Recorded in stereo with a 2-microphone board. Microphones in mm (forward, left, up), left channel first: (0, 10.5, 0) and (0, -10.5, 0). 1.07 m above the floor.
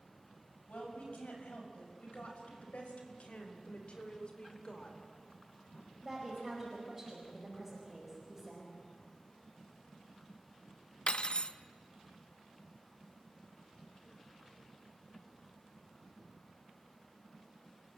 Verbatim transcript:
Well, we can't help it. We got to do the best we can with the materials we've got. That is out of the question in the present case, he said.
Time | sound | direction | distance
0.7 | a woman speaking | 80° left | 6.5 m
6.0 | a woman speaking | 5° right (ahead or behind) | 5 m
11.1 | cutlery clinking | 45° left (ahead or behind) | 0.7 m